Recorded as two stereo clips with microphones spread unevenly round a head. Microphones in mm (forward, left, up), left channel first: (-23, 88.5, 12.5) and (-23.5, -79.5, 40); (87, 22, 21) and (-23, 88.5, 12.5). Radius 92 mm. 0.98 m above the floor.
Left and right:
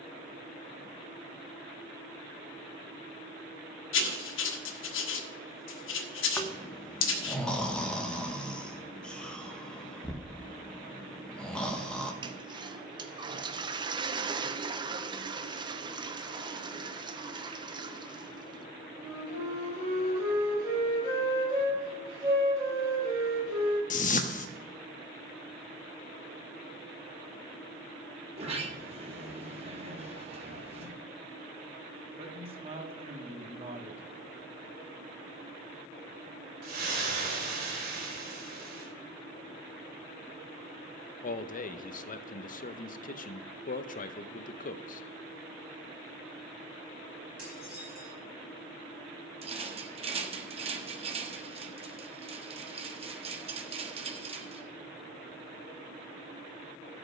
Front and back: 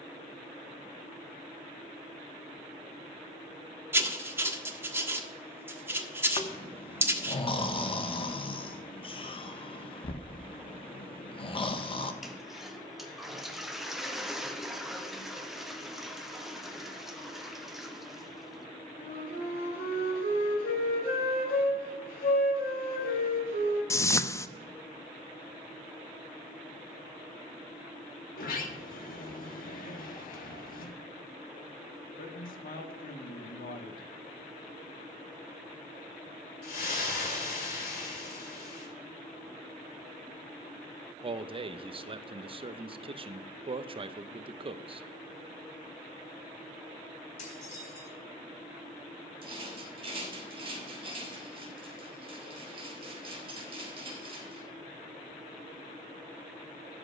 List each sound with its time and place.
3.9 s writing: 75° left, 1.4 m
6.4 s snoring: 10° left, 1.0 m
12.2 s a toilet flushing: 135° right, 0.7 m
19.0 s a flute: 25° right, 2.5 m
23.9 s a whoosh: 35° left, 0.6 m
28.3 s a sliding door: 30° right, 1.5 m
32.2 s a man speaking: 30° right, 1.5 m
36.6 s a splash: 45° right, 3 m
41.2 s a man speaking: 110° left, 0.7 m
47.4 s dishes clattering: 5° right, 5 m
49.4 s a rattle: 145° right, 1.2 m